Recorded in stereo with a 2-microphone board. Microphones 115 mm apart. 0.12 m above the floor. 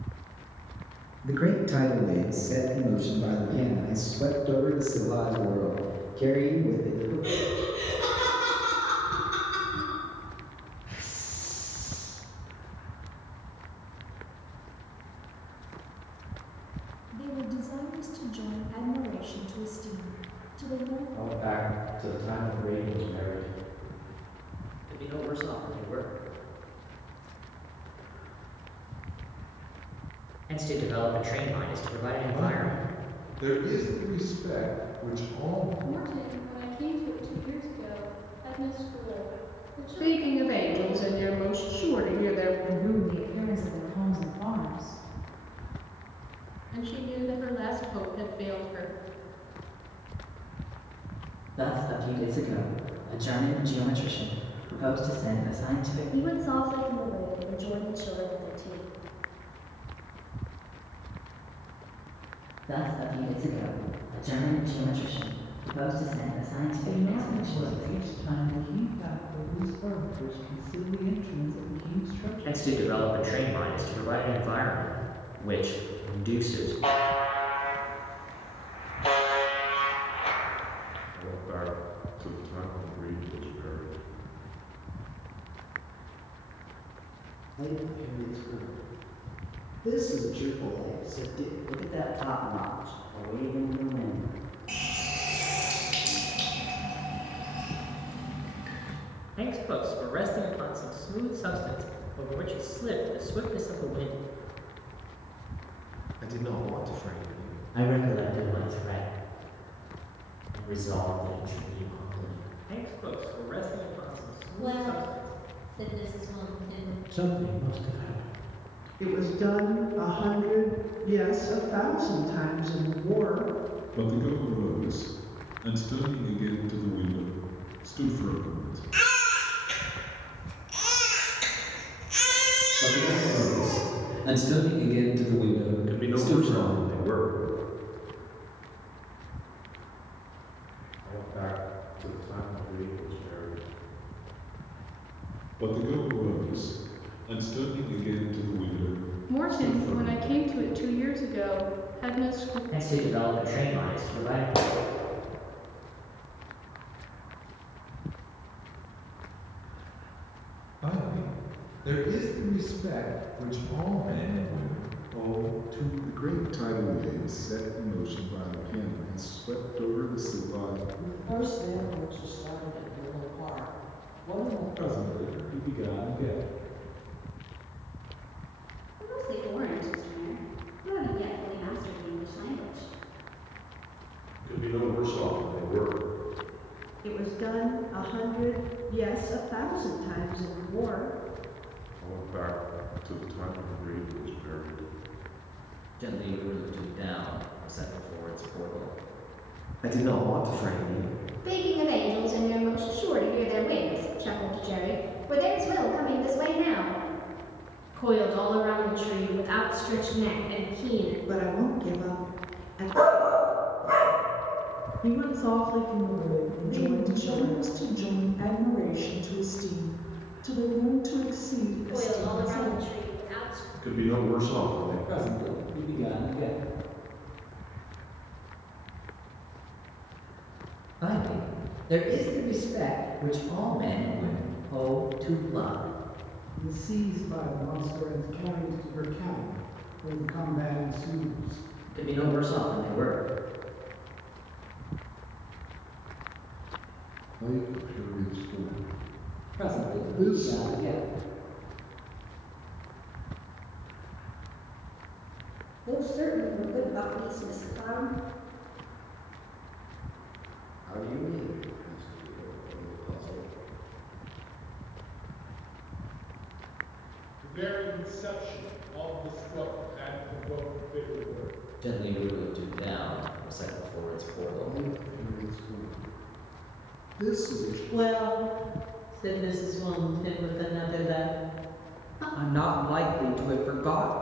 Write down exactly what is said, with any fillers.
The great tidal wave set in motion by the Panama swept over the civilized world, carrying with it the They were desirous to join admiration to esteem, to the whom Thought back to the time of rainbows married. Could be no worse off than they were. Hence, to develop a trained mind is to provide an environment. However, there is the respect which all Morton, when I came to it two years ago, had no school. The children Speaking of angels and your most sure to hear their and ruin the appearance of their homes and farms. And she knew that her last hope had failed her. Thus, a few days ago, a German geometrician proposed to send a scientific He went softly from the lake and rejoined the children at their tea. Thus, a few days ago, a German geometrician proposed to send a scientific Do not expedition to neglect the each time the king falconer was heard which concealed the entrance of the king's treasure. Hence, to develop a trained mind is to provide an environment which induces Thought back to the time of rainbows married. Play of Harriet's bird. This is a cheerful egg, said Dick. Look at that top notch, a wave into the wind. Hank's hoofs were resting upon some smooth substance over which he slipped with the swiftness of the wind. I did not want to frighten you. I recollected my threat and resolved that it should be honored. Hank's hoofs were resting upon some smooth well, substance, said Missus Wilmington. Something must have happened. It was done a hundred, yes, a thousand times in the war. But the governor rose, and turning again to the window, stood for a moment. But the governor rose, and turning again to the window, could be no worse off than they were. Thought back to the time of rainbows married. But the governor rose, and turning again to the window. Morton, when I came to it two years ago, had no school. Hence, to develop a trained mind is to provide. Finally, there is the respect which all men and women owe to the great tidal waves set in motion by the Panama swept over the civilized world. The first sailboats were started at Willow Park. One of them presently he began again. We're mostly foreigners, Mister Mayor, who haven't yet fully mastered the English language. Could be no worse off than they were. It was done a hundred, yes, a thousand times in the war. Thought back to the time of rainbows married. Gently we were lifted down and set before its portal. I did not want to frighten you. Speaking of angels and you're most sure to hear their wings, chuckled Jerry, for there's Will coming this way now. Coiled all around the tree with outstretched neck and keen. But I won't give up. At He went softly from the wood and joined the children to join admiration to esteem, till they learned to exceed Coiled esteem. All around the tree with outstretched. Could be no worse off than they. Presently he began again. Finally, there is the respect which all men and women owe to blood. He was seized by the monster and carried to her cabin, where the combat ensues. Could be no worse off than they were. Play of Harriet's bird. Presently he began again. Those certainly were good buckwheats, Mister Clown. How do you mean? Asked Peter, a little puzzled. The very inception of the struggle had provoked bitter words. Gently we were lifted down and set before its portal. Play of Harriet's bird. This is a well, said Missus Wilmington with another laugh. I'm not likely to have forgotten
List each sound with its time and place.
1.2 s a man speaking: 15° right (ahead or behind), 1.2 m; by 7.1 s 35° right (ahead or behind), 4 m
7.2 s laughter: 25° right (ahead or behind), 2.5 m
10.9 s a hiss: 15° left (ahead or behind), 1.0 m
17.1 s a woman speaking: centre (ahead or behind), 1.2 m
21.1 s a man speaking: 45° right (ahead or behind), 2 m
24.8 s a man speaking: centre (ahead or behind), 1.7 m
30.5 s a man speaking: centre (ahead or behind), 1.7 m
32.3 s a man speaking: 35° right (ahead or behind), 1.6 m
35.8 s a woman speaking: 35° right (ahead or behind), 1.9 m
40.0 s a woman speaking: 25° left (ahead or behind), 1.1 m
42.6 s a woman speaking: 35° right (ahead or behind), 2.5 m
46.7 s a woman speaking: centre (ahead or behind), 1.3 m
51.6 s a man speaking: 40° right (ahead or behind), 2.0 m
56.1 s a woman speaking: 25° left (ahead or behind), 1.1 m
62.7 s a man speaking: 30° right (ahead or behind), 1.5 m
66.8 s a woman speaking: 15° left (ahead or behind), 2 m
72.5 s a man speaking: 20° left (ahead or behind), 1.2 m
76.8 s a buzzer: 60° left (ahead or behind), 1.0 m
81.2 s a man speaking: 10° right (ahead or behind), 1.2 m
87.6 s a man speaking: 40° left (ahead or behind), 1.4 m
91.7 s a man speaking: 20° left (ahead or behind), 2 m
94.7 s a running tap: 10° right (ahead or behind), 1.5 m
99.4 s a man speaking: 5° right (ahead or behind), 1.1 m
106.2 s a man speaking: centre (ahead or behind), 1.1 m
107.7 s a man speaking: 40° left (ahead or behind), 1.7 m
112.7 s a man speaking: 15° left (ahead or behind), 1.4 m
114.6 s a woman speaking: 35° right (ahead or behind), 1.9 m
117.1 s a man speaking: 35° right (ahead or behind), 1.4 m
119.0 s a woman speaking: 25° right (ahead or behind), 1.7 m
124.0 s a man speaking: 25° left (ahead or behind), 1.3 m
128.9 s a baby crying: 5° left (ahead or behind), 1.3 m
132.8 s a man speaking: 25° right (ahead or behind), 2.5 m
135.8 s a man speaking: 10° left (ahead or behind), 1.1 m
141.1 s a man speaking: 30° left (ahead or behind), 1.9 m
145.6 s a man speaking: 15° right (ahead or behind), 1.8 m
149.3 s a woman speaking: 5° left (ahead or behind), 1.2 m
152.7 s a man speaking: 25° right (ahead or behind), 1.5 m
154.6 s a gunshot: 50° left (ahead or behind), 1.2 m
160.8 s a man speaking: 40° right (ahead or behind), 1.5 m
166.0 s a man speaking: centre (ahead or behind), 1.1 m
171.0 s a woman speaking: 45° left (ahead or behind), 2.5 m
174.8 s a man speaking: 25° left (ahead or behind), 1.8 m
179.0 s a woman speaking: 20° left (ahead or behind), 1.4 m
184.4 s a man speaking: 35° left (ahead or behind), 2 m
187.0 s a woman speaking: 15° left (ahead or behind), 1.1 m
192.0 s a man speaking: 10° right (ahead or behind), 1.2 m
196.0 s a man speaking: 15° right (ahead or behind), 1.3 m
199.8 s a man speaking: 20° left (ahead or behind), 1.1 m
201.4 s a woman speaking: 20° right (ahead or behind), 1.4 m
208.0 s a woman speaking: 15° right (ahead or behind), 1.4 m
211.3 s a woman speaking: 5° left (ahead or behind), 1.6 m
212.9 s a shout: 25° right (ahead or behind), 1.4 m
215.0 s a woman speaking: 25° left (ahead or behind), 1.2 m
216.6 s a woman speaking: 30° left (ahead or behind), 1.2 m
221.8 s a woman speaking: 10° right (ahead or behind), 2 m
223.7 s a man speaking: 30° right (ahead or behind), 1.6 m
225.1 s a man speaking: 35° left (ahead or behind), 1.6 m
231.0 s a man speaking: 40° right (ahead or behind), 1.7 m
236.6 s a man speaking: 15° left (ahead or behind), 1.2 m
241.9 s a man speaking: 20° left (ahead or behind), 1.3 m
247.4 s a man speaking: 15° right (ahead or behind), 1.2 m
249.6 s a man speaking: 10° left (ahead or behind), 1.3 m
255.9 s a woman speaking: 25° right (ahead or behind), 2.0 m
260.9 s a man speaking: 10° right (ahead or behind), 1.6 m
267.4 s a man speaking: 10° left (ahead or behind), 1.9 m
271.8 s a man speaking: 40° left (ahead or behind), 1.8 m
274.7 s a man speaking: 30° left (ahead or behind), 1.1 m
277.9 s a woman speaking: 25° left (ahead or behind), 1.6 m
282.4 s a woman speaking: 15° right (ahead or behind), 1.4 m